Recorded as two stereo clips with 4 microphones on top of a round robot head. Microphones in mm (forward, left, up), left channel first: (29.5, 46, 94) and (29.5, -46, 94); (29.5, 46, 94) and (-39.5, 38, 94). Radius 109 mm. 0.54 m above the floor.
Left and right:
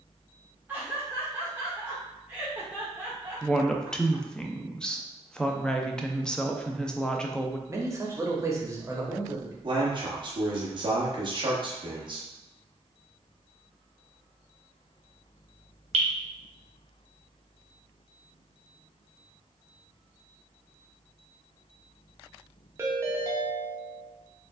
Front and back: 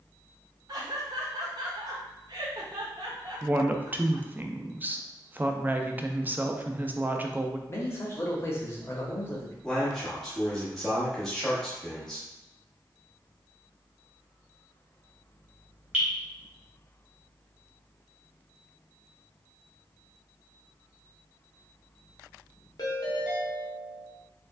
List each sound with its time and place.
0.7 s laughter: 160° right, 1.7 m
3.4 s a woman speaking: 165° left, 0.6 m
7.7 s a man speaking: 40° right, 1.3 m
9.6 s a man speaking: 80° right, 1.0 m
15.9 s dripping: 95° right, 1.3 m
22.8 s a ringtone: 25° right, 1.0 m